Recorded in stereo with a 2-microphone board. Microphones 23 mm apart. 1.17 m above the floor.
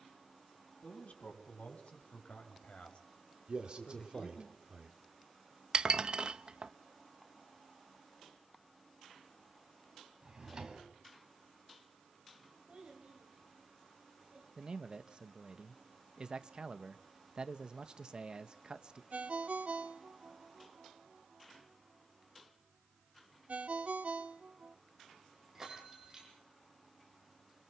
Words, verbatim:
Lewis book, The Lost and Forgotten Path. Yes, it's a fight. Fight. The name of it, said the lady, is Excalibur. That is as much to say as cut steel.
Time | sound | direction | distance
0.8 | a man speaking | 65° left (ahead or behind) | 8.5 m
3.5 | a man speaking | 45° right (ahead or behind) | 4 m
5.7 | dishes clattering | 40° right (ahead or behind) | 0.8 m
10.2 | a drawer | 30° right (ahead or behind) | 5 m
12.7 | a child speaking | 50° right (ahead or behind) | 9.5 m
14.6 | a man speaking | 40° right (ahead or behind) | 1.3 m
19.1 | a ringtone | 70° right (ahead or behind) | 1.6 m
25.6 | a bell | 25° right (ahead or behind) | 9 m